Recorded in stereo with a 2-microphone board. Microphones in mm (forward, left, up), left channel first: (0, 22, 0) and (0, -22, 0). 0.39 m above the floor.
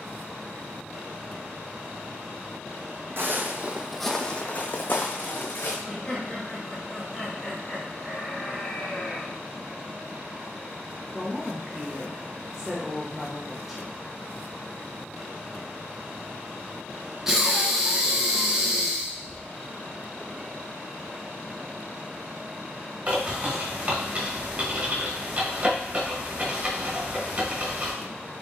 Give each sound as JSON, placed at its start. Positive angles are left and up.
{"t": 3.2, "sound": "footsteps", "side_deg": -60, "distance_m": 0.8}
{"t": 5.8, "sound": "laughter", "side_deg": 15, "distance_m": 1.9}
{"t": 11.1, "sound": "a woman speaking", "side_deg": -10, "distance_m": 0.9}
{"t": 17.3, "sound": "breathing", "side_deg": -10, "distance_m": 1.1}
{"t": 23.1, "sound": "a bird", "side_deg": -30, "distance_m": 1.4}